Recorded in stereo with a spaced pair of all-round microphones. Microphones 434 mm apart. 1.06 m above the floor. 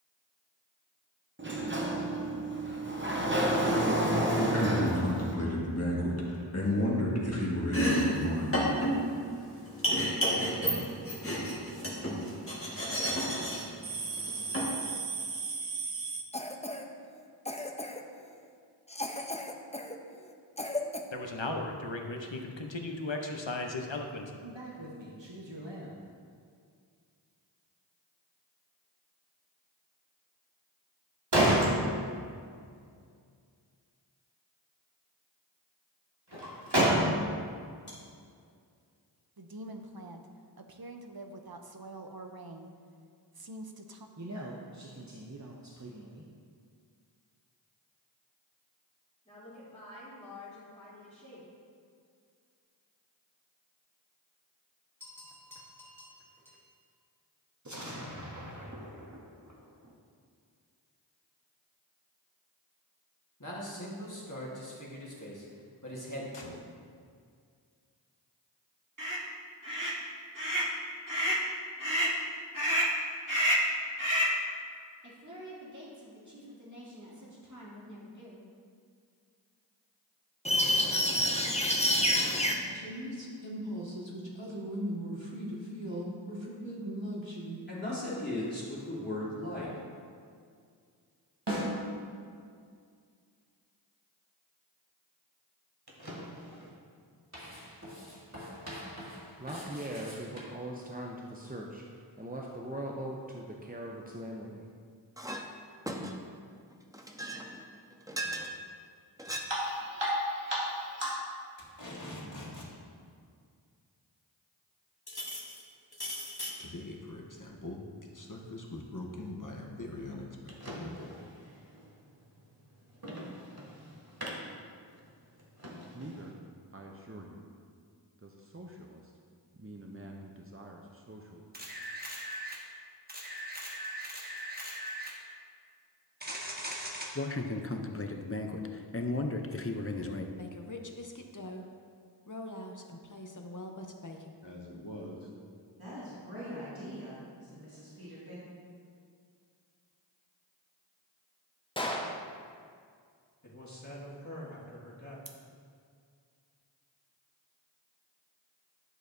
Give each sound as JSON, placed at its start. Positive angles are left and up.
{"t": 1.4, "sound": "a sliding door", "side_deg": -25, "distance_m": 0.7}
{"t": 4.3, "sound": "a man speaking", "side_deg": 35, "distance_m": 1.5}
{"t": 7.7, "sound": "chopping", "side_deg": 30, "distance_m": 1.5}
{"t": 13.8, "sound": "a bell", "side_deg": -55, "distance_m": 0.5}
{"t": 16.3, "sound": "a cough", "side_deg": 15, "distance_m": 0.6}
{"t": 21.1, "sound": "a man speaking", "side_deg": 85, "distance_m": 0.8}
{"t": 24.4, "sound": "a man speaking", "side_deg": -70, "distance_m": 1.0}
{"t": 31.3, "sound": "a door slam", "side_deg": -65, "distance_m": 1.8}
{"t": 37.9, "sound": "chewing", "side_deg": 25, "distance_m": 2.5}
{"t": 39.4, "sound": "a woman speaking", "side_deg": -55, "distance_m": 0.6}
{"t": 44.2, "sound": "a man speaking", "side_deg": -40, "distance_m": 0.6}
{"t": 49.2, "sound": "a woman speaking", "side_deg": 15, "distance_m": 3.0}
{"t": 55.0, "sound": "a bell", "side_deg": 5, "distance_m": 1.6}
{"t": 57.6, "sound": "an explosion", "side_deg": -40, "distance_m": 0.9}
{"t": 63.4, "sound": "a man speaking", "side_deg": 45, "distance_m": 1.3}
{"t": 66.3, "sound": "a gunshot", "side_deg": 75, "distance_m": 0.7}
{"t": 69.0, "sound": "a scream", "side_deg": -45, "distance_m": 2.0}
{"t": 75.0, "sound": "a woman speaking", "side_deg": -40, "distance_m": 2.5}
{"t": 80.5, "sound": "a bird", "side_deg": 15, "distance_m": 0.7}
{"t": 82.6, "sound": "a woman speaking", "side_deg": -85, "distance_m": 1.7}
{"t": 87.7, "sound": "a man speaking", "side_deg": 25, "distance_m": 3.0}
{"t": 91.5, "sound": "a snare drum", "side_deg": -65, "distance_m": 2.5}
{"t": 95.9, "sound": "a drawer", "side_deg": -60, "distance_m": 1.5}
{"t": 97.3, "sound": "writing", "side_deg": -35, "distance_m": 2.0}
{"t": 99.4, "sound": "a man speaking", "side_deg": -20, "distance_m": 0.5}
{"t": 105.2, "sound": "a clink", "side_deg": -10, "distance_m": 0.5}
{"t": 109.5, "sound": "dripping", "side_deg": -75, "distance_m": 1.6}
{"t": 111.6, "sound": "tape being pulled", "side_deg": 85, "distance_m": 2.0}
{"t": 115.1, "sound": "a clink", "side_deg": 60, "distance_m": 1.2}
{"t": 116.6, "sound": "a man speaking", "side_deg": 45, "distance_m": 0.9}
{"t": 120.5, "sound": "a drawer", "side_deg": -55, "distance_m": 1.2}
{"t": 125.9, "sound": "a man speaking", "side_deg": -30, "distance_m": 0.5}
{"t": 131.5, "sound": "a camera shutter", "side_deg": -20, "distance_m": 1.1}
{"t": 137.2, "sound": "a man speaking", "side_deg": 30, "distance_m": 0.6}
{"t": 140.4, "sound": "a woman speaking", "side_deg": 45, "distance_m": 0.7}
{"t": 144.4, "sound": "a man speaking", "side_deg": 70, "distance_m": 1.3}
{"t": 145.8, "sound": "a woman speaking", "side_deg": -55, "distance_m": 2.0}
{"t": 151.8, "sound": "a gunshot", "side_deg": 10, "distance_m": 0.6}
{"t": 153.4, "sound": "a man speaking", "side_deg": 40, "distance_m": 1.8}
{"t": 155.2, "sound": "scissors", "side_deg": -50, "distance_m": 0.7}